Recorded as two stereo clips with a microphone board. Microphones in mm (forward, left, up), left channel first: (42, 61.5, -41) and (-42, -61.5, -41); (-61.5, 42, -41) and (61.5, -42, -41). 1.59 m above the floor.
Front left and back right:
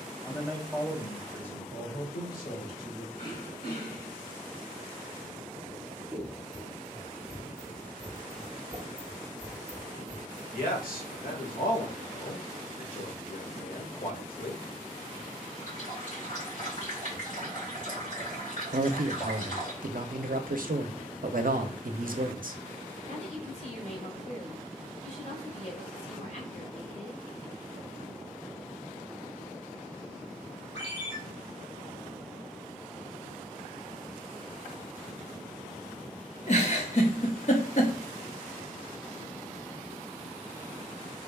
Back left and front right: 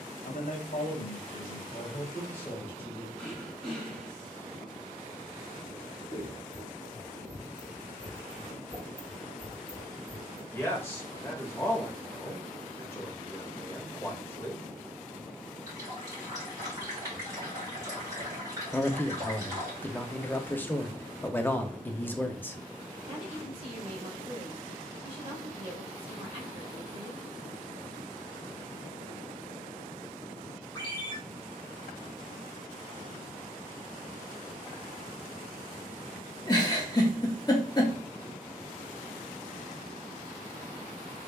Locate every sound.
0.2 s a man speaking: 135° left, 1.4 m
1.7 s a man speaking: 70° left, 1.5 m
3.2 s throat clearing: 60° left, 2.5 m
6.1 s scissors: 175° left, 1.2 m
10.5 s a man speaking: 70° left, 1.2 m
15.7 s a running tap: 30° left, 2 m
18.7 s a man speaking: 140° right, 0.5 m
23.1 s a woman speaking: 15° left, 1.6 m
30.8 s a ringtone: 90° left, 2 m
36.5 s a giggle: 85° left, 0.9 m